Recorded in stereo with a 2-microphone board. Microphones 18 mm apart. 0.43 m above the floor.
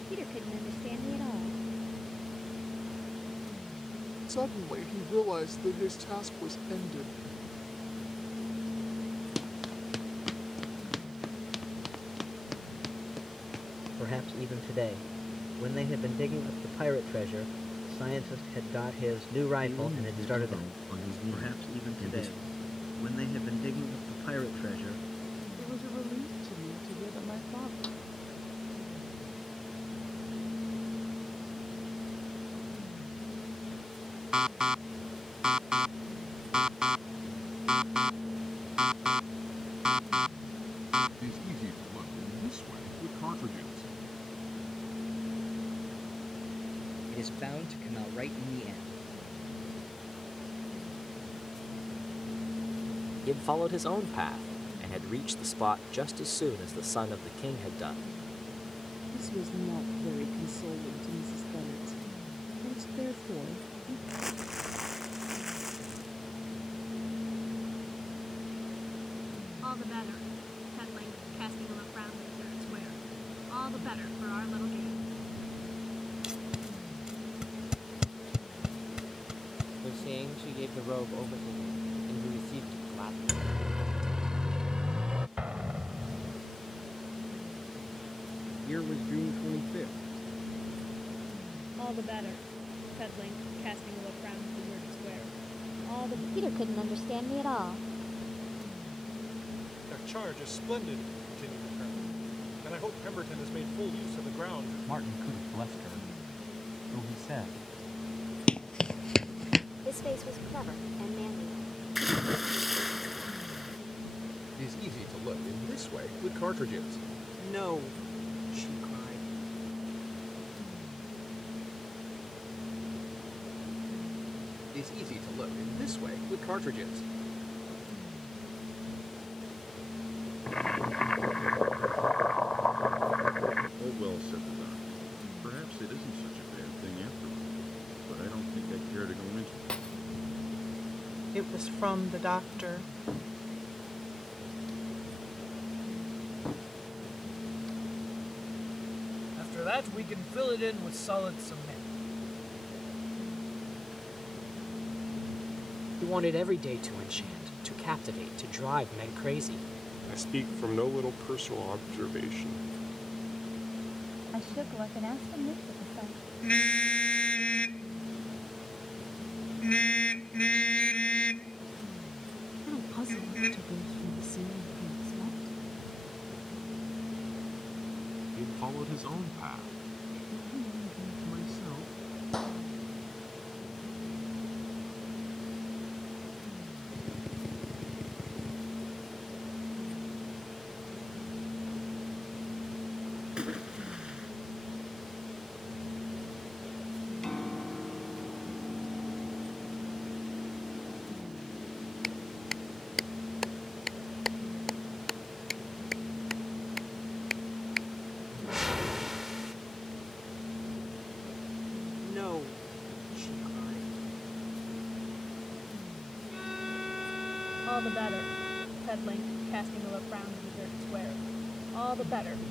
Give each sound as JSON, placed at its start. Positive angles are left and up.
{"t": 0.1, "sound": "a woman speaking", "side_deg": -10}
{"t": 4.3, "sound": "a woman speaking", "side_deg": 25}
{"t": 9.4, "sound": "running footsteps", "side_deg": -10}
{"t": 14.0, "sound": "a man speaking", "side_deg": -35}
{"t": 19.6, "sound": "a man speaking", "side_deg": -20}
{"t": 21.3, "sound": "a man speaking", "side_deg": 80}
{"t": 25.6, "sound": "a woman speaking", "side_deg": 5}
{"t": 27.8, "sound": "a snare drum", "side_deg": 65}
{"t": 34.3, "sound": "an alarm", "side_deg": -35}
{"t": 41.2, "sound": "a man speaking", "side_deg": -40}
{"t": 47.1, "sound": "a man speaking", "side_deg": 35}
{"t": 53.3, "sound": "a man speaking", "side_deg": 5}
{"t": 59.1, "sound": "a woman speaking", "side_deg": -25}
{"t": 64.1, "sound": "crumpling", "side_deg": -20}
{"t": 69.6, "sound": "a woman speaking", "side_deg": -45}
{"t": 76.2, "sound": "tape being pulled", "side_deg": -40}
{"t": 79.8, "sound": "a man speaking", "side_deg": 15}
{"t": 83.3, "sound": "a siren", "side_deg": -20}
{"t": 85.4, "sound": "an explosion", "side_deg": -70}
{"t": 88.7, "sound": "a man speaking", "side_deg": 45}
{"t": 91.8, "sound": "a woman speaking", "side_deg": -45}
{"t": 96.3, "sound": "a woman speaking", "side_deg": -30}
{"t": 99.9, "sound": "a man speaking", "side_deg": 20}
{"t": 104.9, "sound": "a man speaking", "side_deg": -15}
{"t": 108.5, "sound": "running footsteps", "side_deg": 55}
{"t": 109.8, "sound": "a woman speaking", "side_deg": 25}
{"t": 112.0, "sound": "a splash", "side_deg": -10}
{"t": 114.6, "sound": "a man speaking", "side_deg": 5}
{"t": 117.4, "sound": "a woman speaking", "side_deg": -10}
{"t": 124.7, "sound": "a man speaking", "side_deg": -30}
{"t": 130.5, "sound": "boiling", "side_deg": 35}
{"t": 133.8, "sound": "a man speaking", "side_deg": -70}
{"t": 139.7, "sound": "breaking glass", "side_deg": 55}
{"t": 141.3, "sound": "a woman speaking", "side_deg": -45}
{"t": 143.1, "sound": "a cupboard door", "side_deg": 20}
{"t": 149.4, "sound": "a man speaking", "side_deg": -5}
{"t": 156.0, "sound": "a man speaking", "side_deg": -35}
{"t": 160.1, "sound": "a man speaking", "side_deg": 10}
{"t": 164.3, "sound": "a woman speaking", "side_deg": -55}
{"t": 166.4, "sound": "a car horn", "side_deg": 75}
{"t": 172.7, "sound": "a woman speaking", "side_deg": 40}
{"t": 178.4, "sound": "a man speaking", "side_deg": -75}
{"t": 180.3, "sound": "a man speaking", "side_deg": -10}
{"t": 182.3, "sound": "a gunshot", "side_deg": 20}
{"t": 186.9, "sound": "a drill", "side_deg": -20}
{"t": 193.4, "sound": "a splash", "side_deg": -55}
{"t": 197.2, "sound": "a piano", "side_deg": 25}
{"t": 202.0, "sound": "a clap", "side_deg": 10}
{"t": 208.3, "sound": "a whoosh", "side_deg": -15}
{"t": 212.0, "sound": "a woman speaking", "side_deg": -25}
{"t": 216.3, "sound": "a violin", "side_deg": -20}
{"t": 217.7, "sound": "a woman speaking", "side_deg": -15}